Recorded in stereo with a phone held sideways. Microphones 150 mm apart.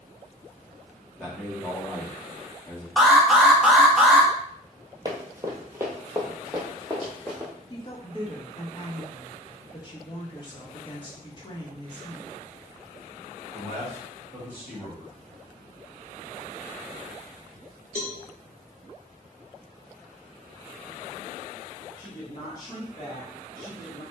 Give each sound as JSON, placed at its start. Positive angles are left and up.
{"t": 1.2, "sound": "a man speaking", "side_deg": -5, "distance_m": 1.7}
{"t": 3.0, "sound": "an alarm", "side_deg": -5, "distance_m": 0.7}
{"t": 5.0, "sound": "running footsteps", "side_deg": -30, "distance_m": 1.2}
{"t": 7.7, "sound": "a woman speaking", "side_deg": 35, "distance_m": 1.0}
{"t": 13.5, "sound": "a man speaking", "side_deg": -10, "distance_m": 1.8}
{"t": 17.9, "sound": "a cowbell", "side_deg": 60, "distance_m": 0.9}
{"t": 21.9, "sound": "a woman speaking", "side_deg": 25, "distance_m": 1.3}